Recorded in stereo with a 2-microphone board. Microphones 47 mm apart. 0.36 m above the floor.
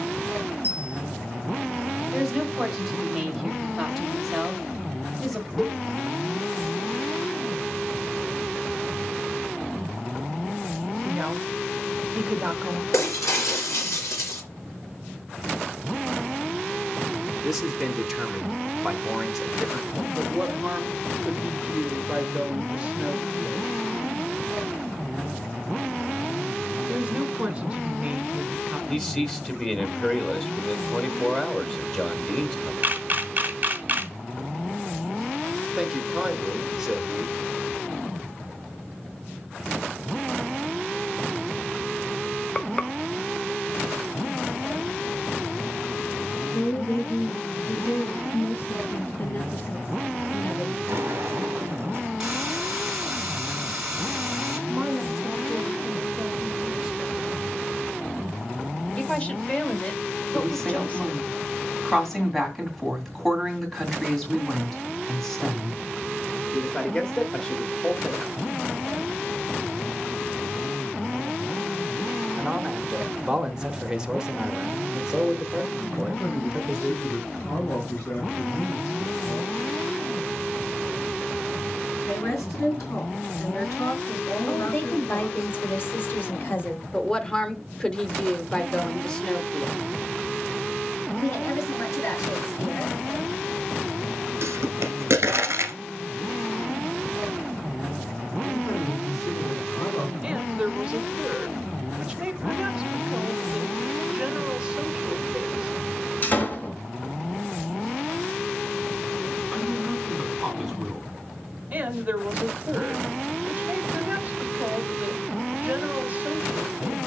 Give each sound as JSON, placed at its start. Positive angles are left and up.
{"t": 0.6, "sound": "a bell", "side_deg": 50, "distance_m": 4.5}
{"t": 2.1, "sound": "a woman speaking", "side_deg": -5, "distance_m": 2.0}
{"t": 5.6, "sound": "a cowbell", "side_deg": 0, "distance_m": 1.0}
{"t": 11.1, "sound": "a woman speaking", "side_deg": -20, "distance_m": 0.9}
{"t": 12.9, "sound": "breaking glass", "side_deg": 80, "distance_m": 3.0}
{"t": 17.4, "sound": "a man speaking", "side_deg": -5, "distance_m": 0.8}
{"t": 20.1, "sound": "a woman speaking", "side_deg": -20, "distance_m": 0.9}
{"t": 26.9, "sound": "a woman speaking", "side_deg": -25, "distance_m": 1.1}
{"t": 28.9, "sound": "a man speaking", "side_deg": 20, "distance_m": 1.1}
{"t": 32.8, "sound": "a camera shutter", "side_deg": -40, "distance_m": 1.1}
{"t": 35.8, "sound": "a man speaking", "side_deg": -10, "distance_m": 1.0}
{"t": 42.5, "sound": "frying", "side_deg": 15, "distance_m": 0.6}
{"t": 46.5, "sound": "a woman speaking", "side_deg": 50, "distance_m": 4.0}
{"t": 50.9, "sound": "a sliding door", "side_deg": -55, "distance_m": 1.5}
{"t": 52.2, "sound": "a hiss", "side_deg": -15, "distance_m": 4.0}
{"t": 54.7, "sound": "a woman speaking", "side_deg": -10, "distance_m": 0.9}
{"t": 59.0, "sound": "a woman speaking", "side_deg": 25, "distance_m": 1.2}
{"t": 60.3, "sound": "a woman speaking", "side_deg": 5, "distance_m": 2.5}
{"t": 66.5, "sound": "a man speaking", "side_deg": 10, "distance_m": 1.1}
{"t": 72.4, "sound": "a man speaking", "side_deg": -15, "distance_m": 0.9}
{"t": 75.9, "sound": "a man speaking", "side_deg": 65, "distance_m": 4.5}
{"t": 82.0, "sound": "a woman speaking", "side_deg": 75, "distance_m": 5.0}
{"t": 84.5, "sound": "a woman speaking", "side_deg": 45, "distance_m": 1.4}
{"t": 86.9, "sound": "a woman speaking", "side_deg": 15, "distance_m": 0.9}
{"t": 91.2, "sound": "a woman speaking", "side_deg": 70, "distance_m": 4.0}
{"t": 94.4, "sound": "a pop", "side_deg": -60, "distance_m": 1.5}
{"t": 98.4, "sound": "a man speaking", "side_deg": 75, "distance_m": 5.0}
{"t": 100.2, "sound": "a woman speaking", "side_deg": -20, "distance_m": 1.0}
{"t": 106.2, "sound": "a door slam", "side_deg": 35, "distance_m": 1.3}
{"t": 109.5, "sound": "a man speaking", "side_deg": -10, "distance_m": 3.5}
{"t": 111.7, "sound": "a woman speaking", "side_deg": -35, "distance_m": 1.1}